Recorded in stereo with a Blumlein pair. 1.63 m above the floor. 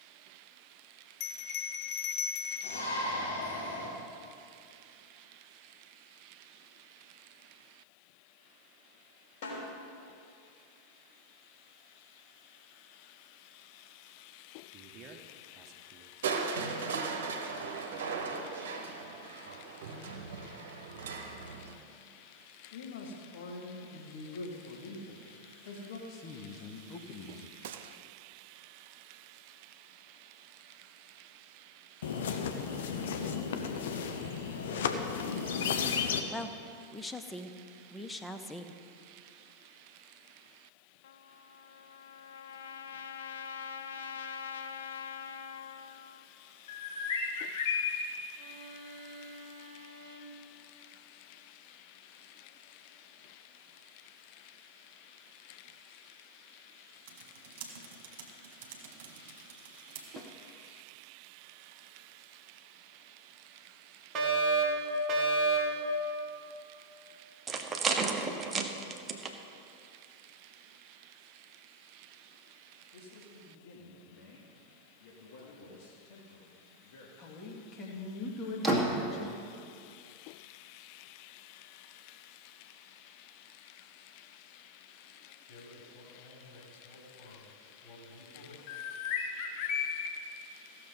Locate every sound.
1.2 s a bell: 35° left, 0.6 m
2.6 s a shout: 65° left, 4 m
9.4 s a snare drum: 55° left, 4 m
14.7 s a man speaking: 25° right, 1.3 m
16.2 s crushing: 60° right, 1.2 m
22.7 s a man speaking: 60° left, 1.9 m
26.1 s a man speaking: 35° left, 1.2 m
27.6 s a gunshot: 55° right, 0.6 m
32.0 s a bird: 60° left, 0.8 m
36.3 s a woman speaking: 10° left, 0.8 m
41.0 s a trumpet: 65° left, 0.5 m
46.7 s a bird: 60° left, 1.3 m
48.4 s a violin: 45° right, 1.3 m
57.1 s typing on a keyboard: 50° right, 1.5 m
60.2 s a snare drum: 5° left, 1.3 m
64.2 s a fire alarm: 35° right, 2.5 m
67.5 s a rattle: 20° right, 0.9 m
72.9 s a man speaking: 55° left, 2 m
77.2 s a man speaking: 25° left, 2.5 m
78.6 s a door slam: straight ahead, 2 m
85.5 s a man speaking: 45° left, 4.5 m
88.7 s a bird: 45° left, 1.1 m